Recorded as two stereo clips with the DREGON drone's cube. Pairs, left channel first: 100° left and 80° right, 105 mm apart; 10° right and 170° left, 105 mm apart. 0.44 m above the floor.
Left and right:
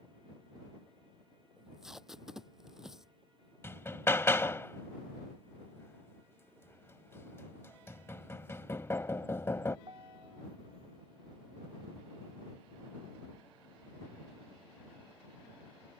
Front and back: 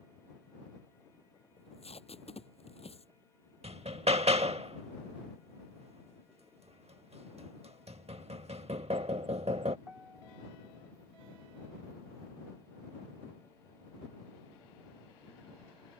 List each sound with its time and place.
1.6 s tape being pulled: 5° left
3.6 s hammering: 165° left
9.9 s a piano: 110° right